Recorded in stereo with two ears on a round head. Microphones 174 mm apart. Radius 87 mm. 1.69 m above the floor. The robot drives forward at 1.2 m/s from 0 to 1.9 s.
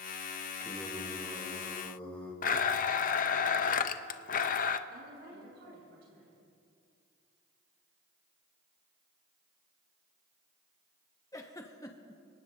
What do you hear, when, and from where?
0.6 s singing: 15° left (ahead or behind), 2 m; by 2.3 s 5° left (ahead or behind), 3.5 m
2.4 s a blender: 45° left (ahead or behind), 0.6 m
4.9 s a woman speaking: 55° right (ahead or behind), 7.5 m
11.3 s a giggle: 20° left (ahead or behind), 1.2 m